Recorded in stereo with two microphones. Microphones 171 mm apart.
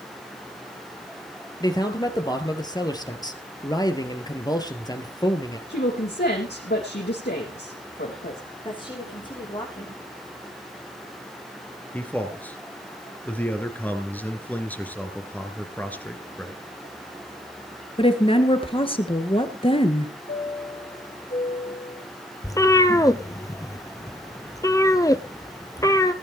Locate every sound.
1.6 s a man speaking: 20° left (ahead or behind), 2 m
5.7 s a woman speaking: 70° left (ahead or behind), 4.5 m
8.7 s a woman speaking: 25° left (ahead or behind), 7 m
11.9 s a man speaking: 10° left (ahead or behind), 2.0 m
18.0 s a woman speaking: 30° left (ahead or behind), 1.9 m
20.3 s a chime: 50° left (ahead or behind), 7 m
22.4 s a cat meowing: 20° left (ahead or behind), 0.8 m